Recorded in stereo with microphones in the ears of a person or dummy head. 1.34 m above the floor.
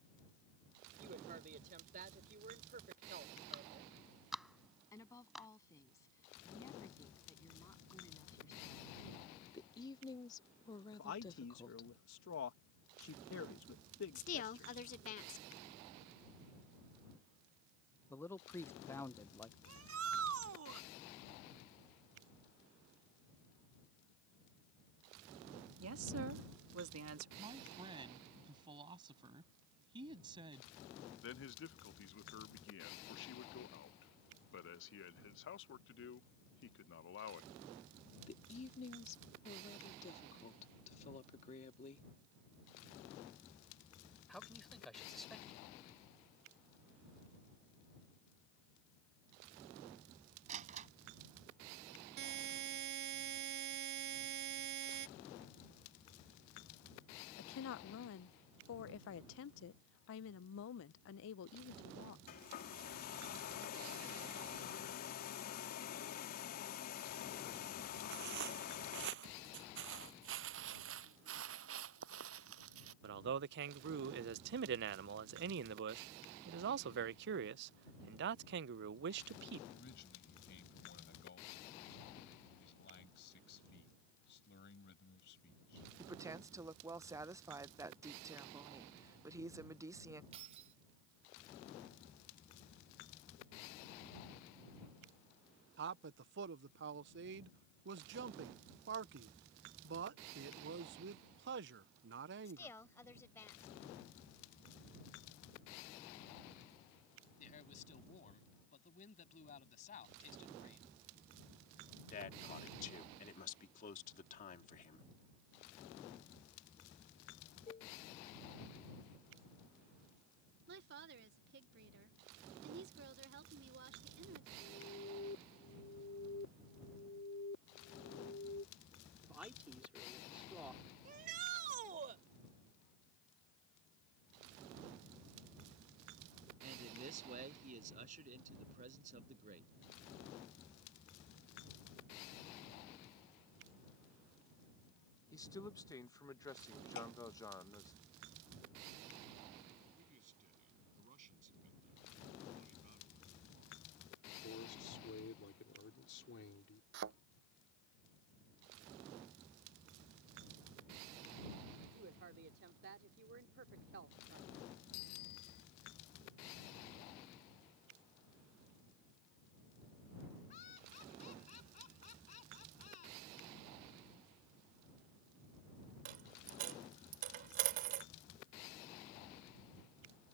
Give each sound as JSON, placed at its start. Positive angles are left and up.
{"t": 1.0, "sound": "a woman speaking", "side_deg": -45}
{"t": 3.5, "sound": "a clap", "side_deg": 0}
{"t": 4.9, "sound": "a woman speaking", "side_deg": 15}
{"t": 9.4, "sound": "a woman speaking", "side_deg": 25}
{"t": 10.9, "sound": "a man speaking", "side_deg": 75}
{"t": 14.2, "sound": "a woman speaking", "side_deg": 40}
{"t": 18.1, "sound": "a man speaking", "side_deg": 15}
{"t": 19.6, "sound": "a shout", "side_deg": -85}
{"t": 25.8, "sound": "a woman speaking", "side_deg": -85}
{"t": 27.4, "sound": "a man speaking", "side_deg": -25}
{"t": 31.2, "sound": "a man speaking", "side_deg": 70}
{"t": 38.1, "sound": "a woman speaking", "side_deg": 40}
{"t": 44.3, "sound": "a man speaking", "side_deg": 0}
{"t": 50.5, "sound": "a door slam", "side_deg": -40}
{"t": 52.2, "sound": "a buzzer", "side_deg": -50}
{"t": 57.4, "sound": "a woman speaking", "side_deg": 80}
{"t": 62.3, "sound": "a hair dryer", "side_deg": 55}
{"t": 68.1, "sound": "footsteps", "side_deg": -60}
{"t": 73.0, "sound": "a man speaking", "side_deg": -60}
{"t": 79.7, "sound": "a man speaking", "side_deg": 60}
{"t": 86.0, "sound": "a woman speaking", "side_deg": -15}
{"t": 90.3, "sound": "keys jangling", "side_deg": -30}
{"t": 95.8, "sound": "a man speaking", "side_deg": -55}
{"t": 102.5, "sound": "a woman speaking", "side_deg": 15}
{"t": 107.4, "sound": "a man speaking", "side_deg": 40}
{"t": 112.1, "sound": "a man speaking", "side_deg": 40}
{"t": 117.7, "sound": "dishes clattering", "side_deg": 35}
{"t": 120.7, "sound": "a woman speaking", "side_deg": -60}
{"t": 124.6, "sound": "an alarm", "side_deg": 65}
{"t": 129.2, "sound": "a man speaking", "side_deg": -5}
{"t": 131.1, "sound": "a shout", "side_deg": -45}
{"t": 136.6, "sound": "a man speaking", "side_deg": -40}
{"t": 145.3, "sound": "a man speaking", "side_deg": 20}
{"t": 146.9, "sound": "dripping", "side_deg": 65}
{"t": 150.0, "sound": "a man speaking", "side_deg": -40}
{"t": 154.3, "sound": "a man speaking", "side_deg": 70}
{"t": 156.9, "sound": "a thud", "side_deg": -55}
{"t": 161.9, "sound": "a woman speaking", "side_deg": -60}
{"t": 164.9, "sound": "a bicycle bell", "side_deg": 55}
{"t": 170.5, "sound": "laughter", "side_deg": 40}
{"t": 176.1, "sound": "a dropped coin", "side_deg": -40}